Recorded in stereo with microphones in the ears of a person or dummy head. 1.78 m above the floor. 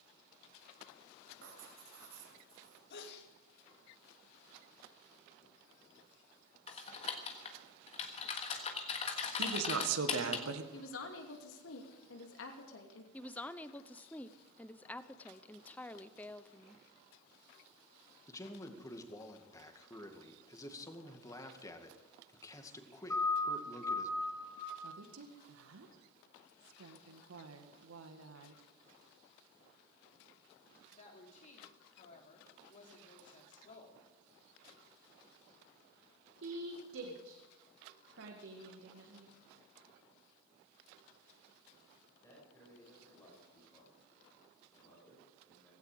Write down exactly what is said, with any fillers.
He was not so bad, but he... He was unable to sleep, and his appetite... And he was unable to sleep, and his appetite entirely failed him. The gentleman put his wallet back hurriedly, as if someone had laughed at it, and cast a quick, hurt look at his... Bobby did that? Scrap inquired, wide-eyed. That retreat, however, wasn't Joseph's goal. He did it, cried Davy indignantly.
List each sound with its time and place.
1.3 s writing: 60° right (ahead or behind), 3 m
2.9 s a sneeze: 70° left (ahead or behind), 2.5 m
6.7 s typing on a keyboard: 45° left (ahead or behind), 1.4 m
9.4 s a woman speaking: 85° right, 1.6 m
10.7 s a woman speaking: 80° left, 2.5 m
13.1 s a woman speaking: 15° left (ahead or behind), 0.7 m
18.3 s a man speaking: 25° left (ahead or behind), 2.0 m
23.1 s a siren: 15° left (ahead or behind), 5 m; by 24.7 s 20° left (ahead or behind), 6 m
24.8 s a woman speaking: 75° right (ahead or behind), 1.7 m
31.0 s a woman speaking: 40° left (ahead or behind), 3 m
36.4 s a woman speaking: 70° right (ahead or behind), 2 m
42.1 s a man speaking: 15° left (ahead or behind), 6.5 m